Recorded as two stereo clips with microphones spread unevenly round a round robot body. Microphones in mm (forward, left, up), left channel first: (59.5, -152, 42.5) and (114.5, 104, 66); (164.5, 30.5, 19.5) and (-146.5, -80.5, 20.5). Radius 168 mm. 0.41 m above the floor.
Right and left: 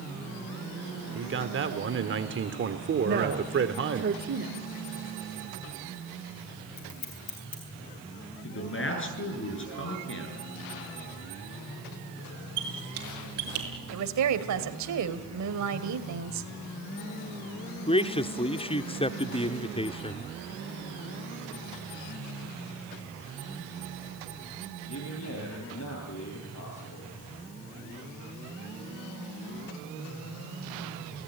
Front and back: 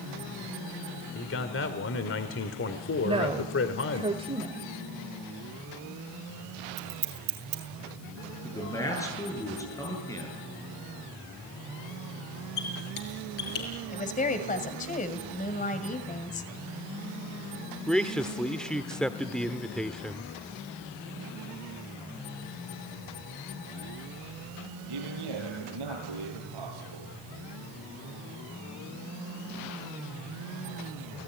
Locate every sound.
1.1 s a man speaking: 55° left, 1.5 m
3.0 s a woman speaking: 130° left, 1.4 m
6.8 s scissors: 165° right, 5 m
8.4 s a man speaking: 60° right, 8.5 m
12.6 s a squeak: 55° left, 6 m
13.9 s a woman speaking: 85° left, 2 m
17.9 s a man speaking: 65° right, 0.8 m
24.9 s a man speaking: 145° right, 8.5 m